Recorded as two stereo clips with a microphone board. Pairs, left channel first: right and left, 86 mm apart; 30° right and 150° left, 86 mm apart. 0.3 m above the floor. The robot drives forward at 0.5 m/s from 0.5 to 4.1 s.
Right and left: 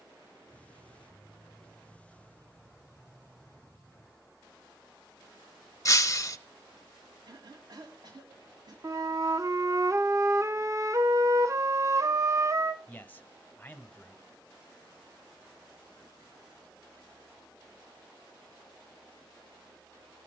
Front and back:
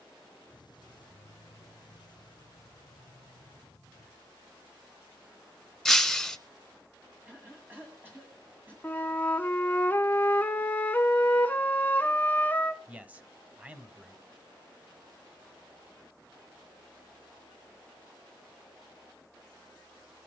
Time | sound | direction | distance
5.8 | breaking glass | 115° right | 0.8 m
7.2 | a cough | 80° left | 1.9 m
8.8 | a flute | 40° left | 0.8 m
12.9 | a man speaking | 145° right | 1.1 m